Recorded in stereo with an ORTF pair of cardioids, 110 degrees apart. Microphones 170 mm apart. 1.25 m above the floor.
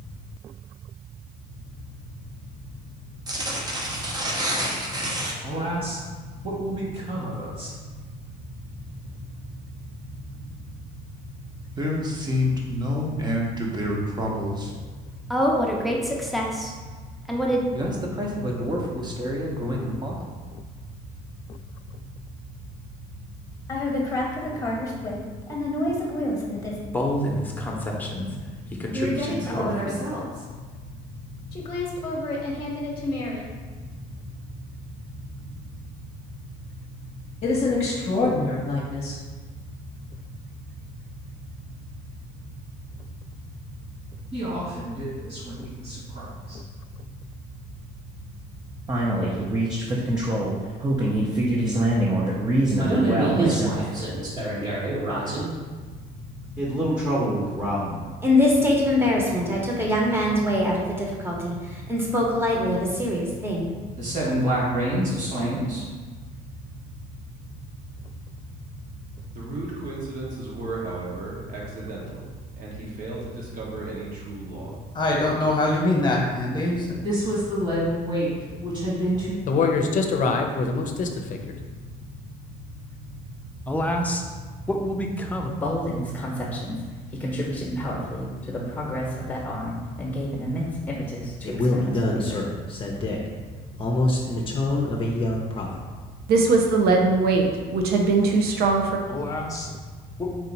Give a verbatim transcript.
Alas, what will become of us? There seemed no end to their troubles. Oh, what a great success. And what did... That's the price of a dwarf wisteria growing in pot. I heard the crack of the carter's whip and the noise of wheels in the distance. Bold in his conceptions, he contributed to all ourselves. She glanced over it and handed it to Mary. It is an extraordinary likeness. He often did this when he was surprised. Finally, he reached for the control, hoping he'd figured his landing on the reasonably well. His wife says Berengaria Horizon. He had little trouble with Robin. In this state of embarrassment, I took a young man's way out of the difficulty and spoke lightly of a serious thing. The seven black rains of Slains. The rude coincidences were, however, accidental, and he failed to discover any true law. I don't know how you mean that, Andy. This was the leaden weight which had been too... The warriors just arrived were the most disfigured. Alas, what will become? Bold in his conceptions, he contributed powerfully to the progress of that army and gave an immense impetus to... Well done, sir, said Dick, almost in the tone of a young prophet. This was the leaden weight which had been too strong for... Alas, what...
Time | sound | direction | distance
3.3 | tearing paper | 25° right | 0.8 m
5.4 | a man speaking | 35° right | 1.6 m
11.8 | a man speaking | 25° right | 1.0 m
15.3 | a woman speaking | straight ahead | 0.7 m
17.7 | a man speaking | 25° right | 1.0 m
23.7 | a woman speaking | 20° left | 1.2 m
26.9 | a man speaking | 10° left | 0.9 m
28.9 | a woman speaking | 70° right | 1.5 m
31.5 | a woman speaking | 25° left | 0.9 m
37.4 | a woman speaking | 40° left | 0.9 m
44.3 | a woman speaking | 45° right | 1.9 m
48.9 | a man speaking | 25° right | 0.7 m
52.8 | a man speaking | 50° right | 1.4 m
56.6 | a man speaking | 15° right | 1.0 m
58.2 | a woman speaking | 15° right | 1.1 m
64.0 | a man speaking | 50° right | 1.9 m
69.3 | a man speaking | 55° right | 1.4 m
75.0 | a man speaking | 25° left | 1.2 m
77.0 | a woman speaking | 35° right | 1.6 m
79.5 | a man speaking | 50° left | 0.6 m
83.7 | a man speaking | 10° left | 0.6 m
85.6 | a man speaking | 10° left | 1.1 m
91.4 | a man speaking | 30° left | 0.6 m
96.3 | a woman speaking | 70° right | 0.6 m
99.1 | a man speaking | 20° left | 0.8 m